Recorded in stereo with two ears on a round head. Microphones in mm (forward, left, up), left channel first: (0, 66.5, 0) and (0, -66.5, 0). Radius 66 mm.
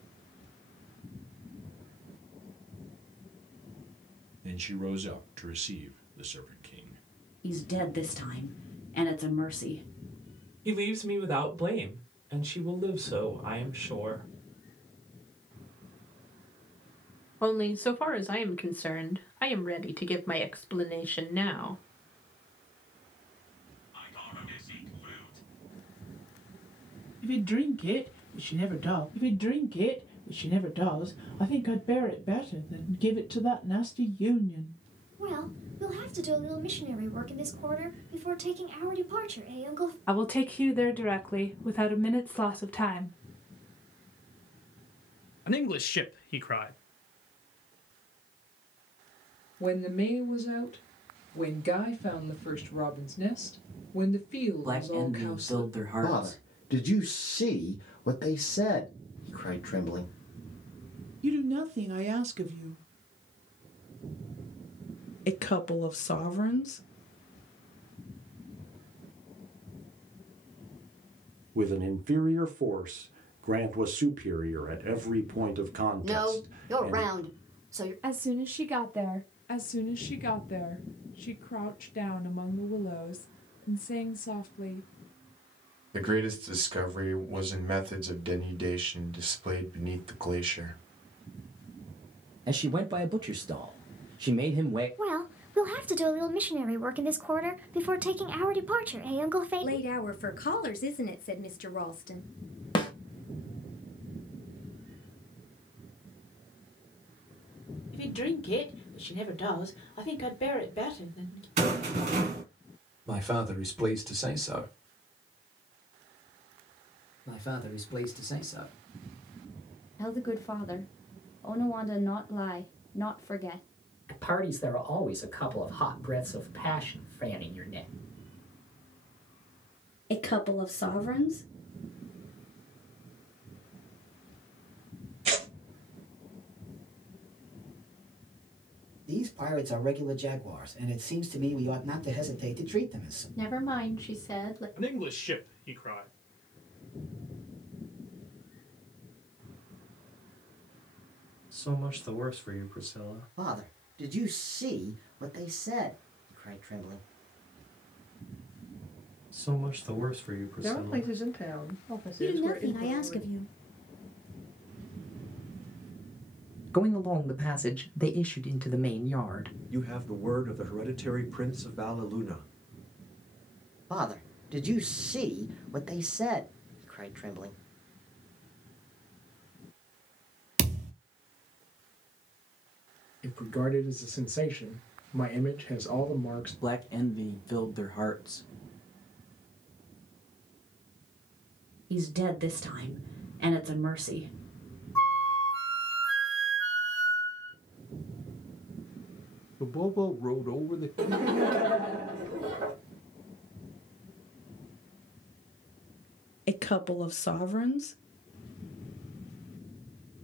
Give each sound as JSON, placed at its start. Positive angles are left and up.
{"t": 4.4, "sound": "a man speaking", "side_deg": -45, "distance_m": 1.0}
{"t": 7.4, "sound": "a woman speaking", "side_deg": 55, "distance_m": 0.8}
{"t": 10.7, "sound": "a woman speaking", "side_deg": -20, "distance_m": 2.0}
{"t": 17.4, "sound": "a woman speaking", "side_deg": 10, "distance_m": 0.7}
{"t": 23.9, "sound": "whispering", "side_deg": 30, "distance_m": 1.0}
{"t": 27.2, "sound": "a woman speaking", "side_deg": 10, "distance_m": 2.5}
{"t": 29.1, "sound": "a woman speaking", "side_deg": 30, "distance_m": 0.8}
{"t": 35.2, "sound": "a woman speaking", "side_deg": -45, "distance_m": 1.1}
{"t": 40.1, "sound": "a woman speaking", "side_deg": 10, "distance_m": 0.7}
{"t": 45.5, "sound": "a man speaking", "side_deg": 65, "distance_m": 0.5}
{"t": 49.6, "sound": "a woman speaking", "side_deg": 50, "distance_m": 1.5}
{"t": 54.6, "sound": "a man speaking", "side_deg": -20, "distance_m": 1.6}
{"t": 56.0, "sound": "a man speaking", "side_deg": 55, "distance_m": 0.8}
{"t": 61.2, "sound": "a woman speaking", "side_deg": -45, "distance_m": 0.7}
{"t": 65.3, "sound": "a woman speaking", "side_deg": 50, "distance_m": 0.6}
{"t": 71.5, "sound": "a man speaking", "side_deg": -55, "distance_m": 0.8}
{"t": 76.0, "sound": "a woman speaking", "side_deg": -20, "distance_m": 1.1}
{"t": 78.0, "sound": "a woman speaking", "side_deg": -15, "distance_m": 0.8}
{"t": 79.5, "sound": "a woman speaking", "side_deg": 60, "distance_m": 0.6}
{"t": 85.9, "sound": "a man speaking", "side_deg": -35, "distance_m": 1.6}
{"t": 92.5, "sound": "a man speaking", "side_deg": -25, "distance_m": 0.6}
{"t": 95.0, "sound": "a woman speaking", "side_deg": -10, "distance_m": 0.5}
{"t": 99.6, "sound": "a woman speaking", "side_deg": 60, "distance_m": 0.7}
{"t": 102.8, "sound": "a snare drum", "side_deg": 30, "distance_m": 0.9}
{"t": 107.9, "sound": "a woman speaking", "side_deg": 40, "distance_m": 1.5}
{"t": 111.6, "sound": "a rattle", "side_deg": -45, "distance_m": 1.5}
{"t": 113.1, "sound": "a man speaking", "side_deg": -5, "distance_m": 1.5}
{"t": 117.2, "sound": "a man speaking", "side_deg": 30, "distance_m": 1.5}
{"t": 120.0, "sound": "a woman speaking", "side_deg": 20, "distance_m": 0.9}
{"t": 124.1, "sound": "a man speaking", "side_deg": 15, "distance_m": 2.5}
{"t": 130.1, "sound": "a woman speaking", "side_deg": 45, "distance_m": 1.1}
{"t": 135.2, "sound": "tearing paper", "side_deg": -40, "distance_m": 1.5}
{"t": 139.1, "sound": "a man speaking", "side_deg": -30, "distance_m": 2.0}
{"t": 143.4, "sound": "a woman speaking", "side_deg": 20, "distance_m": 1.4}
{"t": 144.8, "sound": "a man speaking", "side_deg": 50, "distance_m": 1.3}
{"t": 151.5, "sound": "a man speaking", "side_deg": 15, "distance_m": 2.0}
{"t": 153.4, "sound": "a man speaking", "side_deg": -65, "distance_m": 1.2}
{"t": 159.3, "sound": "a man speaking", "side_deg": -10, "distance_m": 2.0}
{"t": 160.6, "sound": "a woman speaking", "side_deg": 10, "distance_m": 0.9}
{"t": 162.2, "sound": "a woman speaking", "side_deg": 55, "distance_m": 0.7}
{"t": 166.7, "sound": "a man speaking", "side_deg": 10, "distance_m": 0.7}
{"t": 169.7, "sound": "a man speaking", "side_deg": 0, "distance_m": 1.1}
{"t": 173.9, "sound": "a man speaking", "side_deg": -5, "distance_m": 0.6}
{"t": 180.6, "sound": "a thud", "side_deg": -50, "distance_m": 0.7}
{"t": 183.2, "sound": "a man speaking", "side_deg": 10, "distance_m": 1.0}
{"t": 186.6, "sound": "a man speaking", "side_deg": 25, "distance_m": 0.8}
{"t": 191.9, "sound": "a woman speaking", "side_deg": -65, "distance_m": 1.0}
{"t": 194.9, "sound": "a flute", "side_deg": 10, "distance_m": 2.5}
{"t": 199.6, "sound": "a man speaking", "side_deg": 25, "distance_m": 0.6}
{"t": 201.0, "sound": "laughter", "side_deg": -30, "distance_m": 1.0}
{"t": 206.5, "sound": "a woman speaking", "side_deg": 45, "distance_m": 0.5}